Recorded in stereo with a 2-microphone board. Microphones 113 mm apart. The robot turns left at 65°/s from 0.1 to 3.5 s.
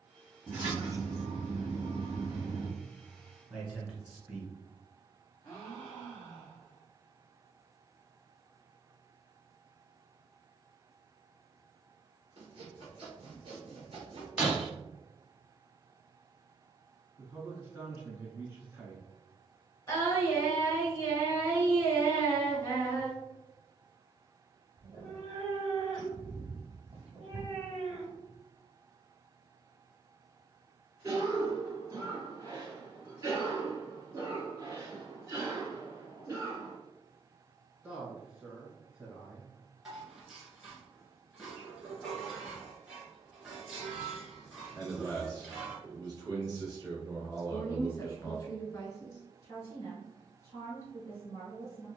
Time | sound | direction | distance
0.5 | a splash | 10° right | 1.8 m
3.5 | a man speaking | 10° right (ahead or behind) | 1.2 m
5.4 | a gasp | 25° left (ahead or behind) | 0.8 m
12.4 | sawing | 55° right (ahead or behind) | 1.3 m
14.4 | breaking glass | 10° right (ahead or behind) | 1.3 m
17.2 | a man speaking | 25° right (ahead or behind) | 1.1 m
19.9 | singing | 30° left (ahead or behind) | 1.1 m
24.8 | a cat meowing | 60° right (ahead or behind) | 1.7 m
31.0 | a cough | 30° right (ahead or behind) | 1.5 m
37.8 | a man speaking | 10° right (ahead or behind) | 1.2 m
39.9 | dishes clattering | 5° right (ahead or behind) | 1.2 m
44.8 | a man speaking | 40° right (ahead or behind) | 1.7 m
47.4 | a woman speaking | 25° left (ahead or behind) | 1.2 m
49.4 | a woman speaking | 30° left (ahead or behind) | 2.0 m